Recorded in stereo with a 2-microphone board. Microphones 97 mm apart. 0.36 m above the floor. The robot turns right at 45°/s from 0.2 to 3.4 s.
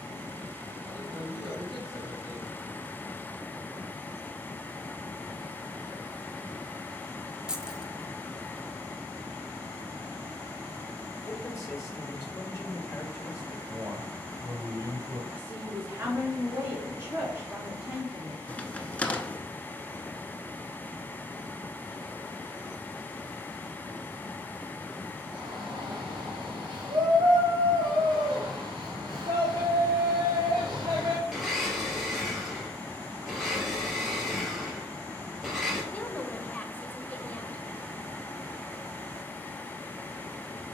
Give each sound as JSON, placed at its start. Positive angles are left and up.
{"t": 0.8, "sound": "a man speaking", "azimuth_deg": -120, "distance_m": 2.5}
{"t": 7.5, "sound": "keys jangling", "side_deg": -10, "distance_m": 0.7}
{"t": 11.3, "sound": "a man speaking", "side_deg": 30, "distance_m": 1.8}
{"t": 13.7, "sound": "a man speaking", "side_deg": -40, "distance_m": 1.7}
{"t": 15.3, "sound": "a woman speaking", "side_deg": -25, "distance_m": 4.5}
{"t": 18.5, "sound": "a crack", "side_deg": 15, "distance_m": 0.8}
{"t": 25.3, "sound": "a shout", "side_deg": -55, "distance_m": 2.0}
{"t": 31.3, "sound": "a blender", "side_deg": -5, "distance_m": 3.5}
{"t": 35.9, "sound": "a woman speaking", "side_deg": 15, "distance_m": 1.1}